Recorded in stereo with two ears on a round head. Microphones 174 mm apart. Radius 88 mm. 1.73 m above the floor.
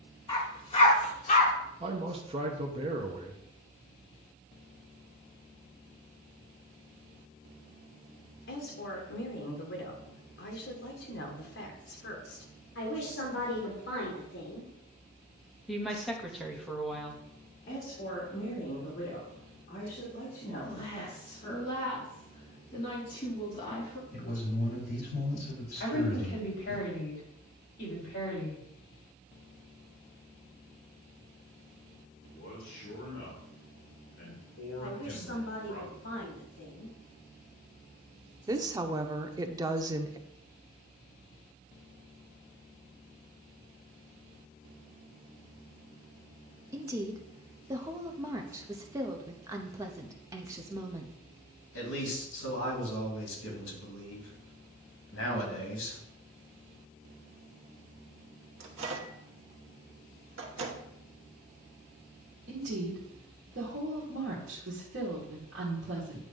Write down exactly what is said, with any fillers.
I must drive the bear away. As for marrying the widow, I should like to know the facts first. I wish somebody would find the thing. Be my secretary for a while. As for marrying the widow, I should like to know the facts first. Alas, then I too will die. It was in one of these moments of obscurity. Everything can be parodied, even parody. Was sure enough. And four I wish somebody would find the thing. This, however, it does in Indeed, the whole of March was filled with unpleasant, anxious moments. At least, so I was always given to believe. Nowadays. Indeed, the whole of March was filled with unpleasant,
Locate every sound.
0.3 s a dog barking: 20° left (ahead or behind), 1.3 m; by 1.5 s 40° left (ahead or behind), 1.7 m
1.8 s a man speaking: 30° right (ahead or behind), 1.0 m
8.5 s a woman speaking: 55° left (ahead or behind), 1.7 m
12.8 s a woman speaking: 55° left (ahead or behind), 1.7 m
15.7 s a woman speaking: centre (ahead or behind), 1.0 m
17.7 s a woman speaking: 45° left (ahead or behind), 2.5 m
20.6 s a woman speaking: 20° left (ahead or behind), 2.5 m
24.1 s a man speaking: 40° left (ahead or behind), 4 m
25.8 s a woman speaking: 50° left (ahead or behind), 4 m
32.2 s a man speaking: 55° left (ahead or behind), 2.5 m
34.8 s a woman speaking: 65° left (ahead or behind), 3 m
38.5 s a woman speaking: 20° right (ahead or behind), 0.6 m
46.7 s a woman speaking: 15° right (ahead or behind), 0.8 m
51.8 s a man speaking: 65° left (ahead or behind), 3 m
58.6 s a microwave: 70° right (ahead or behind), 1.2 m
62.5 s a woman speaking: 60° right (ahead or behind), 1.7 m